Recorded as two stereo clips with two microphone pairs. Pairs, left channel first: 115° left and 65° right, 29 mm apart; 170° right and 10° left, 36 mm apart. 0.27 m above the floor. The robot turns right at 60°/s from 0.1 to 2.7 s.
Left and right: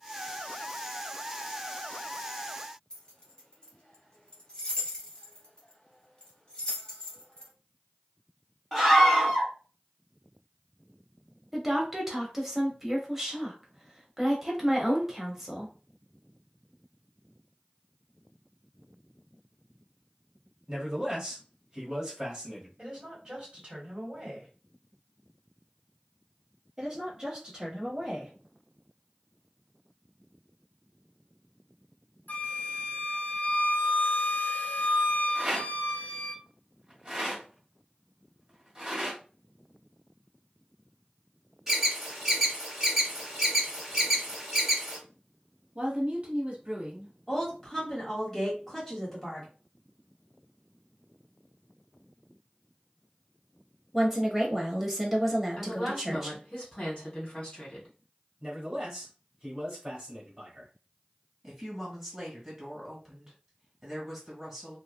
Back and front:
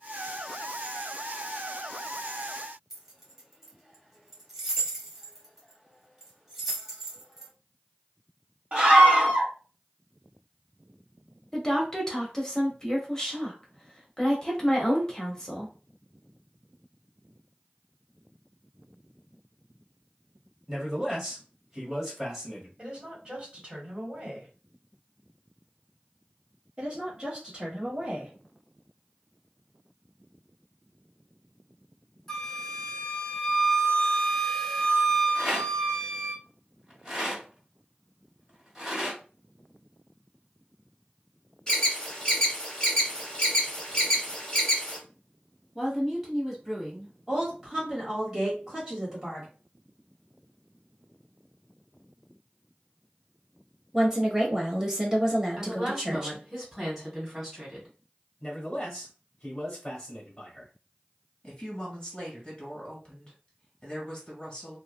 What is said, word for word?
The doctor talked of some fearful shock, but I kept my own counsel. Nevertheless, he was fascinated. It is not just to turn him away. It is not just to turn him away. While the mutiny was brewing, Old Pump and Aldgate clutches at the bargain. Once in a great while, Lucinda was allowed at to go to church. At the last moment, his plans had been frustrated. Nevertheless, he was fascinated by her. A few moments later, the door opened, and there was the rustle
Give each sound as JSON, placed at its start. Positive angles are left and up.
{"t": 2.9, "sound": "keys jangling", "azimuth_deg": 85, "distance_m": 1.0}
{"t": 8.7, "sound": "a scream", "azimuth_deg": 30, "distance_m": 1.3}
{"t": 11.5, "sound": "a woman speaking", "azimuth_deg": -145, "distance_m": 0.9}
{"t": 20.7, "sound": "a man speaking", "azimuth_deg": -50, "distance_m": 1.2}
{"t": 22.8, "sound": "a woman speaking", "azimuth_deg": -25, "distance_m": 1.4}
{"t": 26.8, "sound": "a woman speaking", "azimuth_deg": -5, "distance_m": 1.1}
{"t": 32.3, "sound": "a flute", "azimuth_deg": 115, "distance_m": 0.7}
{"t": 35.4, "sound": "a rattle", "azimuth_deg": -45, "distance_m": 1.6}
{"t": 41.7, "sound": "an alarm", "azimuth_deg": -125, "distance_m": 1.9}
{"t": 45.8, "sound": "a woman speaking", "azimuth_deg": -70, "distance_m": 1.2}
{"t": 47.3, "sound": "a woman speaking", "azimuth_deg": 60, "distance_m": 1.3}
{"t": 53.9, "sound": "a woman speaking", "azimuth_deg": 15, "distance_m": 0.9}
{"t": 55.6, "sound": "a woman speaking", "azimuth_deg": 80, "distance_m": 2.0}
{"t": 58.4, "sound": "a man speaking", "azimuth_deg": -110, "distance_m": 1.1}
{"t": 61.4, "sound": "a woman speaking", "azimuth_deg": -130, "distance_m": 1.6}